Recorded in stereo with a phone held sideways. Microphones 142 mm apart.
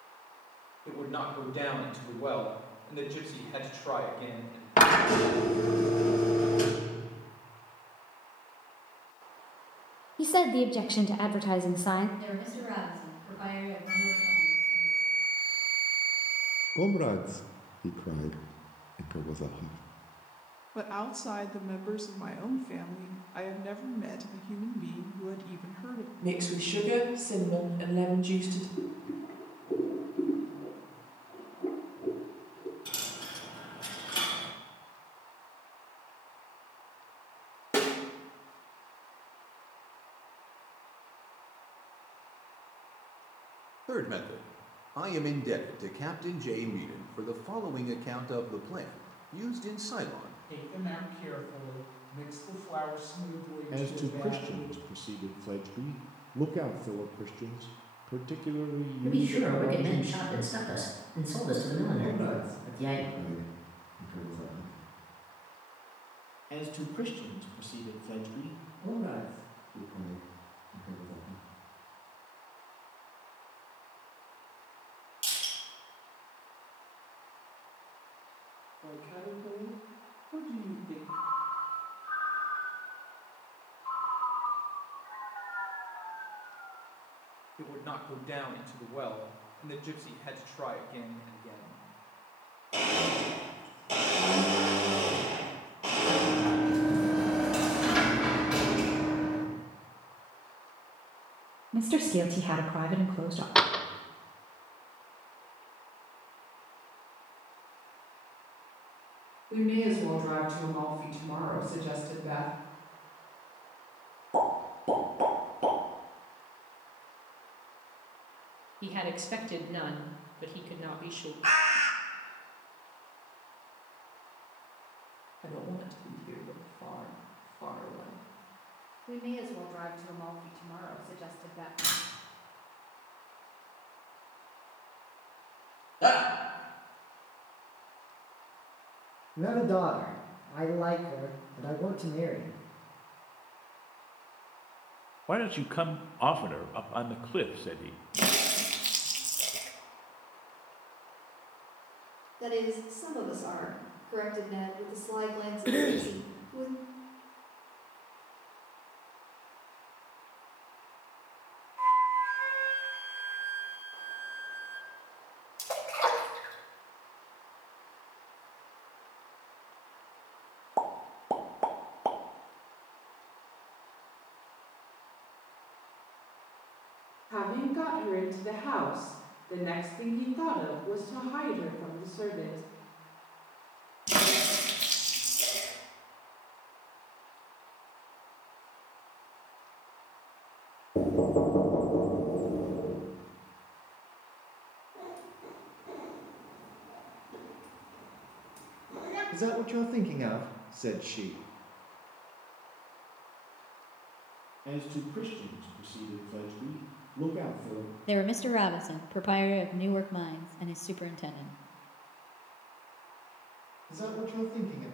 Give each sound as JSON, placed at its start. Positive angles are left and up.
{"t": 0.8, "sound": "a man speaking", "side_deg": 40, "distance_m": 3.0}
{"t": 4.8, "sound": "a drill", "side_deg": 65, "distance_m": 1.7}
{"t": 10.2, "sound": "a woman speaking", "side_deg": 30, "distance_m": 0.7}
{"t": 12.2, "sound": "a woman speaking", "side_deg": -40, "distance_m": 4.5}
{"t": 13.9, "sound": "a flute", "side_deg": -75, "distance_m": 2.5}
{"t": 16.8, "sound": "a man speaking", "side_deg": 65, "distance_m": 0.5}
{"t": 20.8, "sound": "a woman speaking", "side_deg": 5, "distance_m": 0.9}
{"t": 26.2, "sound": "a woman speaking", "side_deg": -70, "distance_m": 2.0}
{"t": 28.8, "sound": "boiling", "side_deg": 65, "distance_m": 2.0}
{"t": 32.9, "sound": "a dropped coin", "side_deg": 35, "distance_m": 2.0}
{"t": 37.7, "sound": "a snare drum", "side_deg": 20, "distance_m": 1.7}
{"t": 43.9, "sound": "a man speaking", "side_deg": -25, "distance_m": 0.7}
{"t": 50.5, "sound": "a woman speaking", "side_deg": 20, "distance_m": 4.0}
{"t": 53.7, "sound": "a man speaking", "side_deg": -25, "distance_m": 0.6}
{"t": 59.0, "sound": "a man speaking", "side_deg": -15, "distance_m": 3.0}
{"t": 62.0, "sound": "a man speaking", "side_deg": -85, "distance_m": 5.0}
{"t": 66.5, "sound": "a man speaking", "side_deg": 65, "distance_m": 1.8}
{"t": 68.8, "sound": "a man speaking", "side_deg": -55, "distance_m": 2.0}
{"t": 75.2, "sound": "crushing", "side_deg": -55, "distance_m": 5.0}
{"t": 78.8, "sound": "a woman speaking", "side_deg": -35, "distance_m": 1.7}
{"t": 81.1, "sound": "a ringtone", "side_deg": 35, "distance_m": 2.0}
{"t": 87.6, "sound": "a man speaking", "side_deg": 20, "distance_m": 1.0}
{"t": 92.7, "sound": "a blender", "side_deg": -50, "distance_m": 3.0}
{"t": 96.0, "sound": "a sliding door", "side_deg": -5, "distance_m": 2.5}
{"t": 101.7, "sound": "a woman speaking", "side_deg": -40, "distance_m": 0.7}
{"t": 103.5, "sound": "a door slam", "side_deg": 5, "distance_m": 0.5}
{"t": 109.5, "sound": "a woman speaking", "side_deg": -60, "distance_m": 4.5}
{"t": 114.3, "sound": "a pop", "side_deg": -70, "distance_m": 3.0}
{"t": 118.8, "sound": "a woman speaking", "side_deg": -70, "distance_m": 1.4}
{"t": 121.4, "sound": "a bird", "side_deg": -50, "distance_m": 0.9}
{"t": 125.4, "sound": "a woman speaking", "side_deg": 40, "distance_m": 1.8}
{"t": 129.1, "sound": "a woman speaking", "side_deg": 5, "distance_m": 1.6}
{"t": 131.8, "sound": "a camera shutter", "side_deg": 45, "distance_m": 2.5}
{"t": 136.0, "sound": "a shout", "side_deg": 75, "distance_m": 2.0}
{"t": 139.4, "sound": "a man speaking", "side_deg": 15, "distance_m": 1.1}
{"t": 145.3, "sound": "a man speaking", "side_deg": 10, "distance_m": 0.6}
{"t": 148.1, "sound": "a crack", "side_deg": -65, "distance_m": 0.7}
{"t": 152.4, "sound": "a woman speaking", "side_deg": -60, "distance_m": 4.0}
{"t": 155.7, "sound": "a cough", "side_deg": 10, "distance_m": 0.7}
{"t": 161.8, "sound": "a flute", "side_deg": -15, "distance_m": 0.7}
{"t": 165.6, "sound": "a splash", "side_deg": 20, "distance_m": 1.9}
{"t": 170.8, "sound": "a pop", "side_deg": -20, "distance_m": 0.7}
{"t": 177.3, "sound": "a woman speaking", "side_deg": 25, "distance_m": 3.5}
{"t": 184.1, "sound": "a crack", "side_deg": -60, "distance_m": 1.3}
{"t": 190.9, "sound": "knocking", "side_deg": 55, "distance_m": 0.9}
{"t": 194.9, "sound": "a cat meowing", "side_deg": -55, "distance_m": 3.5}
{"t": 199.3, "sound": "a man speaking", "side_deg": -80, "distance_m": 0.6}
{"t": 204.7, "sound": "a man speaking", "side_deg": -60, "distance_m": 1.3}
{"t": 208.1, "sound": "a woman speaking", "side_deg": 50, "distance_m": 0.5}
{"t": 213.9, "sound": "a man speaking", "side_deg": -85, "distance_m": 4.5}